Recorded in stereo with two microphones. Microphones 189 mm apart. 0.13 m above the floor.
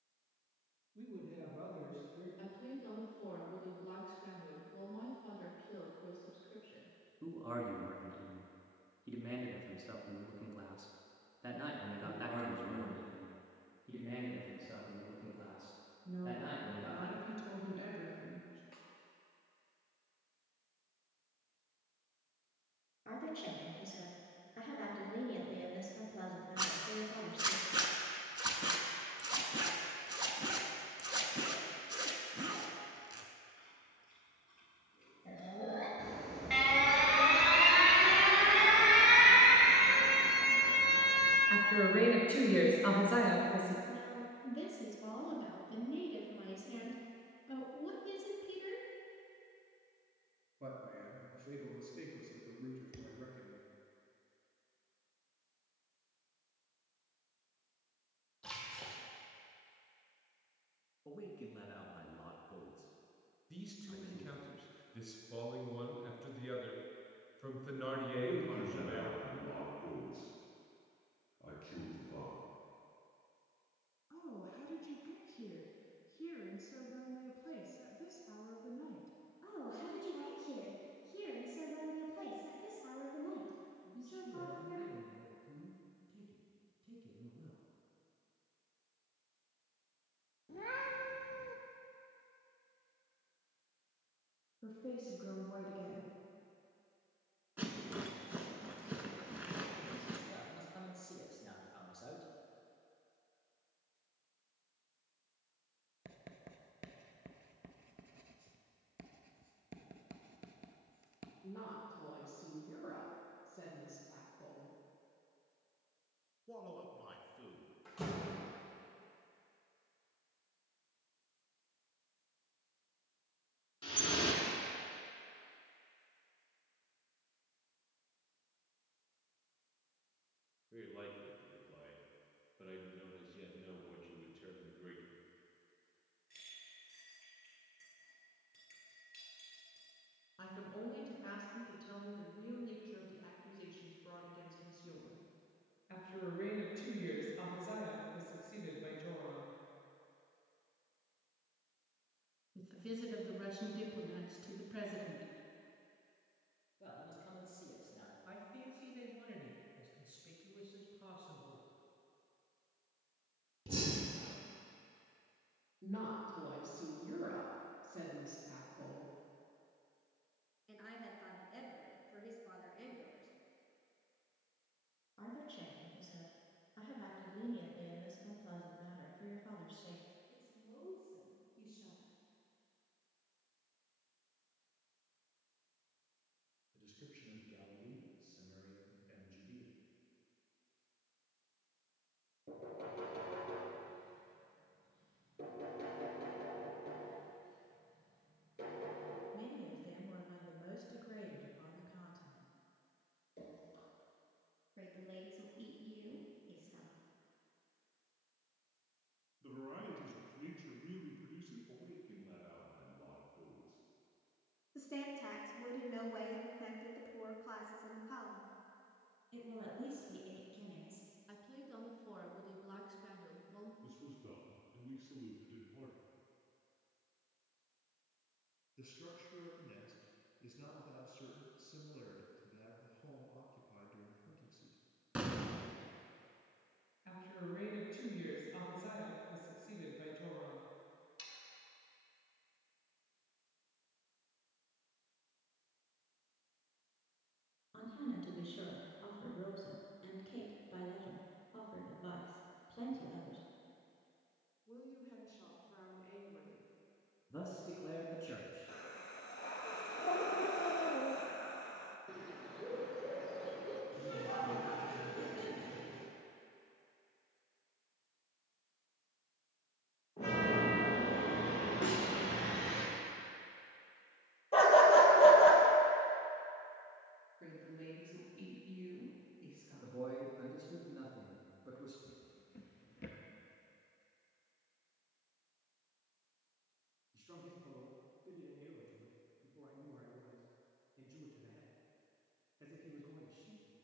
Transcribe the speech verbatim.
I played on the floor holding blocks bamboo while my father killed for the subscription. "Who are you, Martin Keenan?" he demanded of himself in the looking-glass. That night when he got back to his room, he demanded of himself in the looking-glass. That night when he got back. Not if you told him everything. Arthur checked in, he said. "I have acted leniently in this unpleasant matter for your father's safety." After a reign of two years, Ahaziah received... Now, this is all about the native mice and... Uh, what is it, Peter? What, ma'am? A fatal mistake was at the root of my reckoning. Awake and let out my lot goats. These two encounters, this falling one after the other, from Thénardier upon Javert. Awake and let out my lot goats. I killed the father. Oh, how did you get here? Here in so lonely a place at this hour of the night? Oh, how did you get here? Here in so lonely a place at this hour of the night? This so here far is from... a little more food. Take it. Take it and it will. Her face had grown white again. Missus Young must come and see us now he found us out. Not till I see Vera, said Miss Stackpole. Swallow up my food. Very likely, he replied, but I don't as yet know what you would term the greater. I come only to ask you to tell me the real nature of the accusations brought against Miss Yorn. After a reign of two years, Ahaziah was succeeded by Joram. With the visit of the Russian diplomats to the president. Well, he must come and see us now. I fancy they wanted it as conspicuous as possible. Not till I see Vera, said Miss Stackpole. And I had thought of Edward for his father and yours. Arthur checked in, he said. I have acted leniently in this unpleasant matter for your father's sake. It's loathsome, you shall. A description of Galilee, Samaria, and Judea. Many of them were among the most degraded upon the continent. Afraid the ladies will eat you, Isabella. The varieties which nature really produces. Awake and let out my lot goats. The stamp tax would in no way have affected the poorer classes in the colony. It will at least be eight guineas. I played on the floor holding blocks bamboo while... This was done, and we saluted and parted. The structure of the nest is not without a certain similarity to that of the home occupied during the hunting season. After a reign of two years, Ahaziah was succeeded by Joram. Aunt Hannah, to be sure, offered Rosa, and Kate, by letter, offered advice. Plenty others. William Henshaw frowned angrily. Thus declared the church. Afraid the ladies will eat you, Isabella. The boy understood nothing, but was... He strung his bow, fitted an arrow to it, before I knew where I was, and drew it to the head, as if he was going to shoot me.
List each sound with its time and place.
0.9 s a man speaking: 40° right (ahead or behind), 1.4 m; by 2.3 s 65° right (ahead or behind), 3 m
2.4 s a woman speaking: 60° left (ahead or behind), 2.5 m
7.2 s a man speaking: 20° right (ahead or behind), 1.0 m
12.0 s a man speaking: 20° right (ahead or behind), 2.5 m
16.1 s a woman speaking: 40° right (ahead or behind), 2 m
18.7 s a snare drum: 55° left (ahead or behind), 1.4 m
23.1 s a woman speaking: 50° left (ahead or behind), 2.5 m
26.6 s a zipper: 25° right (ahead or behind), 0.7 m
33.6 s chewing: 45° left (ahead or behind), 1.6 m
36.0 s an alarm: centre (ahead or behind), 1.5 m
41.5 s a woman speaking: 10° left (ahead or behind), 1.2 m
43.9 s a woman speaking: 35° left (ahead or behind), 1.5 m
50.6 s a man speaking: 50° right (ahead or behind), 2 m
52.9 s a thud: 65° right (ahead or behind), 0.9 m
58.4 s a splash: 5° left (ahead or behind), 1.4 m
61.0 s a man speaking: 15° left (ahead or behind), 1.1 m
63.5 s a man speaking: centre (ahead or behind), 1.3 m
68.1 s a man speaking: 50° left (ahead or behind), 2.5 m
74.1 s a woman speaking: 15° left (ahead or behind), 1.3 m
79.4 s a woman speaking: 20° left (ahead or behind), 1.3 m
83.8 s a man speaking: 30° right (ahead or behind), 1.6 m
90.5 s a cat meowing: 60° left (ahead or behind), 0.9 m
94.6 s a woman speaking: 25° left (ahead or behind), 1.2 m
97.6 s a rattle: 10° right (ahead or behind), 0.7 m
100.3 s a man speaking: centre (ahead or behind), 1.8 m
106.0 s writing: 70° right (ahead or behind), 0.5 m
111.4 s a woman speaking: 20° left (ahead or behind), 3 m
116.5 s a man speaking: centre (ahead or behind), 1.1 m
117.8 s a door slam: centre (ahead or behind), 2 m
123.8 s dripping: 30° left (ahead or behind), 0.9 m
130.7 s a man speaking: 5° right (ahead or behind), 1.8 m
136.3 s a clink: 60° left (ahead or behind), 2.0 m
140.4 s a woman speaking: 25° left (ahead or behind), 1.4 m
145.9 s a woman speaking: 55° left (ahead or behind), 2.5 m
152.6 s a woman speaking: 5° right (ahead or behind), 1.4 m
156.8 s a man speaking: 50° left (ahead or behind), 2.5 m
158.2 s a man speaking: 10° right (ahead or behind), 1.4 m
163.7 s breathing: 30° right (ahead or behind), 0.7 m
165.8 s a woman speaking: 45° right (ahead or behind), 2 m
170.7 s a woman speaking: centre (ahead or behind), 1.7 m
175.2 s a woman speaking: 25° left (ahead or behind), 1.8 m
180.3 s a woman speaking: 55° left (ahead or behind), 2 m
186.7 s a man speaking: 50° right (ahead or behind), 2.5 m
192.5 s knocking: 60° right (ahead or behind), 2.5 m
199.3 s a woman speaking: 25° left (ahead or behind), 1.3 m
203.4 s dripping: 65° left (ahead or behind), 3 m
204.8 s a woman speaking: 35° right (ahead or behind), 1.6 m
209.4 s a man speaking: 30° right (ahead or behind), 1.3 m
211.7 s a man speaking: 30° right (ahead or behind), 2.5 m
214.8 s a woman speaking: 15° left (ahead or behind), 1.0 m
219.3 s a woman speaking: 30° right (ahead or behind), 1.6 m
221.3 s a woman speaking: centre (ahead or behind), 1.3 m
223.8 s a man speaking: 35° right (ahead or behind), 1.4 m
228.8 s a man speaking: 50° left (ahead or behind), 1.9 m
235.2 s an explosion: 5° right (ahead or behind), 0.5 m
237.1 s a woman speaking: 55° left (ahead or behind), 2.5 m
241.2 s sawing: 30° left (ahead or behind), 0.9 m
247.7 s a woman speaking: 35° left (ahead or behind), 1.7 m
254.7 s a woman speaking: 20° left (ahead or behind), 1.4 m
257.3 s a man speaking: 15° left (ahead or behind), 1.0 m
258.7 s breathing: 75° left (ahead or behind), 0.6 m
262.1 s a bird: 5° left (ahead or behind), 1.4 m
263.9 s laughter: 40° left (ahead or behind), 1.5 m
270.2 s a chime: 35° left (ahead or behind), 3 m
271.8 s a snare drum: 80° left, 1.2 m
274.5 s a dog barking: 30° left (ahead or behind), 1.2 m
277.4 s a woman speaking: 50° right (ahead or behind), 2.5 m
279.8 s a man speaking: 20° right (ahead or behind), 1.1 m
282.1 s a drawer: 65° left (ahead or behind), 0.8 m
287.1 s a man speaking: 20° right (ahead or behind), 1.7 m